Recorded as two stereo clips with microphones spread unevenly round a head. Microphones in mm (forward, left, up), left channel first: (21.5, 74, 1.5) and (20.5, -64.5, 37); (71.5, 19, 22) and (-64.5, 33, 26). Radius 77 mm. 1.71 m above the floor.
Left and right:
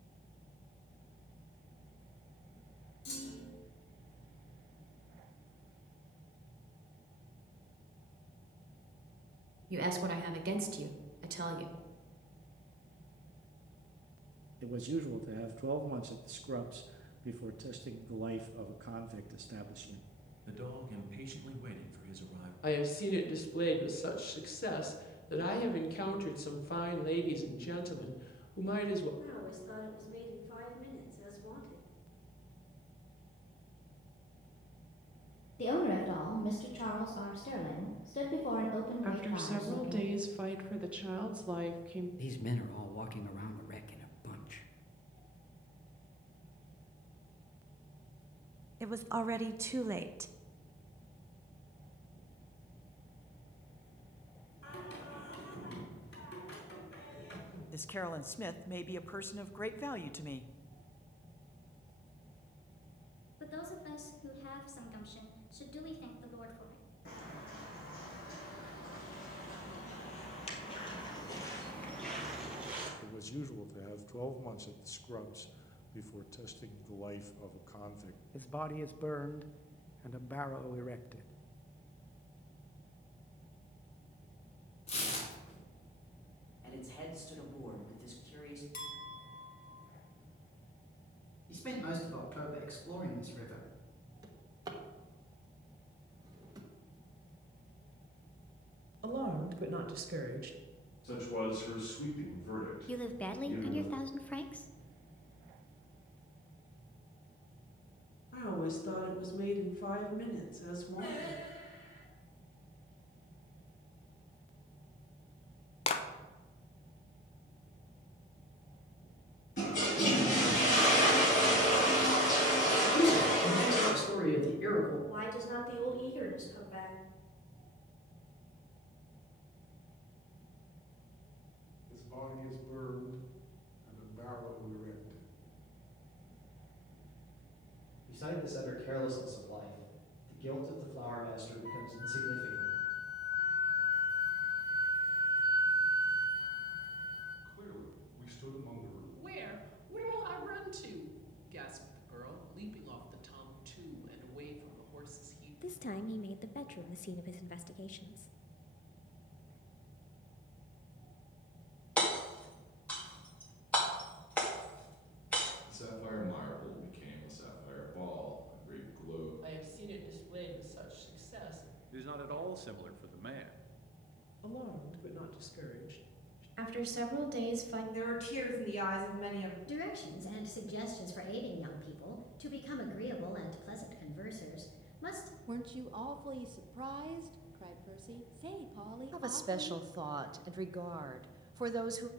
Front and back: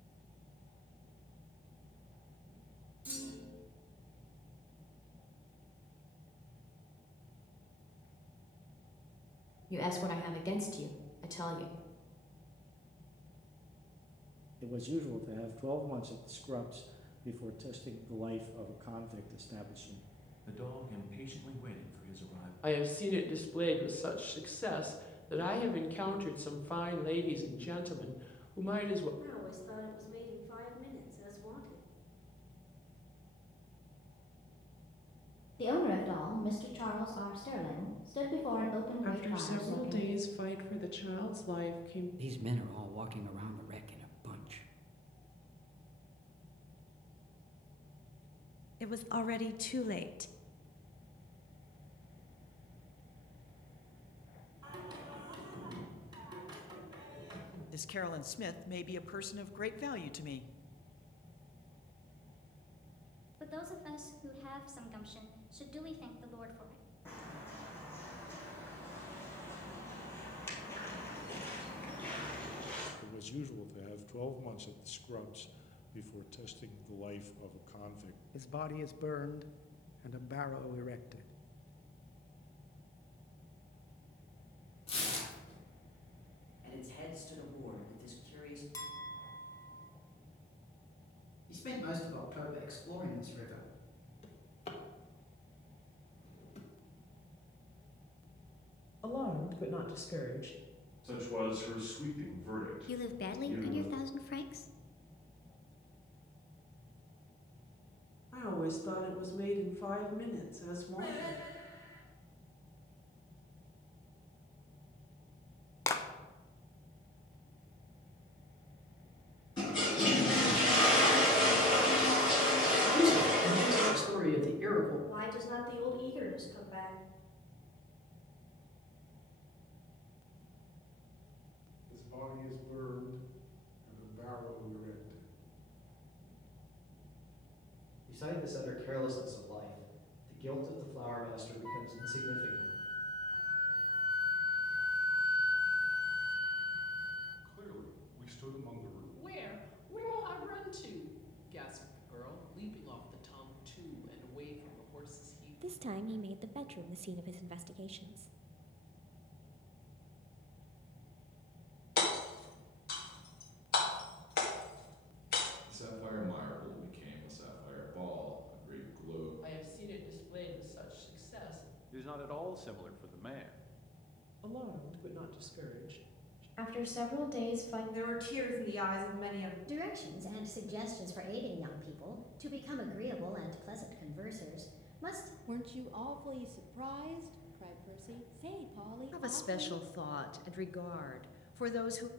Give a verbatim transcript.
You ask what I have against you, I tell you. It was usual to have twelve months at the scrubs before testing the life of a convict establishment. The dog impatiently waiting for his arrival. I have seen it displayed with such success that I have encountered some fine ladies and gentlemen who might as well... I always thought it was made in five minutes as wanted. The owner of it all, Mister Charles R. Sterling, stood before an open great fire. After several days' fight for the child's life came... These men are all walking around the wreck in a bunch. It was already too late. Miss Carolyn Smith may be a person of great value to me. But those of us who have some gumption should duly thank the Lord for it. It was usual to have twelve months at the scrubs before testing the life of a convict. His body is burned and a barrow erected. At its head stood a board with this curious... He spent most of October exploring this river. Alarmed but not discouraged. Such was her sweeping verdict. You live badly you on your thousand francs? I always thought it was made in five minutes as wanted. The story of the Iroquois. Why does not the old eagerness come back? His body is burned and a barrow erected. Beside this utter carelessness of life, the guilt of the flower master becomes insignificant. Clearly, we stood among the room. Where? Where will I run to? Gasped Pearl, leaping off the tongue to and away from the horse's heap. This time he made the bedroom the scene of his investigations. Sapphire marble became a sapphire ball, a great globe. I have seen it displayed with such success. It is not at all similar for the man. Alarmed but not discouraged. After several days' fight, there were tears in the eyes of many of them. Directions and suggestions for aiding young people to become agreeable and pleasant conversers must... Weren't you awfully surprised? Cried Percy. Say, Polly. Have a special thought and regard for those who...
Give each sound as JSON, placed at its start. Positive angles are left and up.
{"t": 3.0, "sound": "a clunk", "azimuth_deg": 95, "distance_m": 2.0}
{"t": 9.7, "sound": "a woman speaking", "azimuth_deg": -80, "distance_m": 1.4}
{"t": 14.6, "sound": "a man speaking", "azimuth_deg": -115, "distance_m": 0.5}
{"t": 20.5, "sound": "a man speaking", "azimuth_deg": -85, "distance_m": 1.5}
{"t": 22.6, "sound": "a woman speaking", "azimuth_deg": 70, "distance_m": 1.5}
{"t": 29.2, "sound": "a woman speaking", "azimuth_deg": 60, "distance_m": 4.0}
{"t": 35.6, "sound": "a woman speaking", "azimuth_deg": 45, "distance_m": 1.2}
{"t": 39.0, "sound": "a woman speaking", "azimuth_deg": -15, "distance_m": 1.2}
{"t": 42.2, "sound": "a man speaking", "azimuth_deg": 135, "distance_m": 0.7}
{"t": 48.8, "sound": "a woman speaking", "azimuth_deg": -35, "distance_m": 0.5}
{"t": 54.6, "sound": "singing", "azimuth_deg": 115, "distance_m": 3.0}
{"t": 57.7, "sound": "a man speaking", "azimuth_deg": 10, "distance_m": 0.5}
{"t": 63.4, "sound": "a woman speaking", "azimuth_deg": 90, "distance_m": 1.6}
{"t": 67.0, "sound": "footsteps", "azimuth_deg": 70, "distance_m": 3.5}
{"t": 73.0, "sound": "a man speaking", "azimuth_deg": 10, "distance_m": 0.6}
{"t": 78.3, "sound": "a man speaking", "azimuth_deg": 5, "distance_m": 0.5}
{"t": 84.9, "sound": "tearing paper", "azimuth_deg": 40, "distance_m": 2.0}
{"t": 86.6, "sound": "a man speaking", "azimuth_deg": 15, "distance_m": 4.5}
{"t": 88.7, "sound": "a clink", "azimuth_deg": 60, "distance_m": 1.9}
{"t": 91.5, "sound": "a man speaking", "azimuth_deg": 10, "distance_m": 5.0}
{"t": 94.2, "sound": "a drawer", "azimuth_deg": -50, "distance_m": 1.1}
{"t": 99.0, "sound": "a woman speaking", "azimuth_deg": -80, "distance_m": 1.5}
{"t": 101.0, "sound": "a man speaking", "azimuth_deg": 80, "distance_m": 3.5}
{"t": 102.9, "sound": "a woman speaking", "azimuth_deg": 5, "distance_m": 0.9}
{"t": 108.3, "sound": "a woman speaking", "azimuth_deg": 65, "distance_m": 3.0}
{"t": 111.0, "sound": "singing", "azimuth_deg": 60, "distance_m": 3.5}
{"t": 115.9, "sound": "a clap", "azimuth_deg": 50, "distance_m": 0.6}
{"t": 119.6, "sound": "a toilet flushing", "azimuth_deg": 50, "distance_m": 5.5}
{"t": 122.9, "sound": "a man speaking", "azimuth_deg": 85, "distance_m": 4.0}
{"t": 125.1, "sound": "a woman speaking", "azimuth_deg": 55, "distance_m": 3.5}
{"t": 131.9, "sound": "a man speaking", "azimuth_deg": 20, "distance_m": 5.0}
{"t": 138.1, "sound": "a man speaking", "azimuth_deg": 70, "distance_m": 5.0}
{"t": 141.7, "sound": "a flute", "azimuth_deg": 80, "distance_m": 2.0}
{"t": 147.4, "sound": "a man speaking", "azimuth_deg": 85, "distance_m": 4.0}
{"t": 149.2, "sound": "a woman speaking", "azimuth_deg": -70, "distance_m": 1.8}
{"t": 155.6, "sound": "a woman speaking", "azimuth_deg": 135, "distance_m": 0.5}
{"t": 162.0, "sound": "hammering", "azimuth_deg": 5, "distance_m": 2.0}
{"t": 165.7, "sound": "a man speaking", "azimuth_deg": 135, "distance_m": 2.0}
{"t": 169.4, "sound": "a woman speaking", "azimuth_deg": -45, "distance_m": 2.0}
{"t": 171.9, "sound": "a man speaking", "azimuth_deg": -100, "distance_m": 0.7}
{"t": 174.4, "sound": "a woman speaking", "azimuth_deg": 125, "distance_m": 1.2}
{"t": 176.6, "sound": "a woman speaking", "azimuth_deg": -85, "distance_m": 1.5}
{"t": 177.9, "sound": "a woman speaking", "azimuth_deg": 50, "distance_m": 3.0}
{"t": 179.7, "sound": "a woman speaking", "azimuth_deg": 105, "distance_m": 0.9}
{"t": 185.5, "sound": "a woman speaking", "azimuth_deg": -135, "distance_m": 0.6}
{"t": 189.1, "sound": "a woman speaking", "azimuth_deg": -30, "distance_m": 0.7}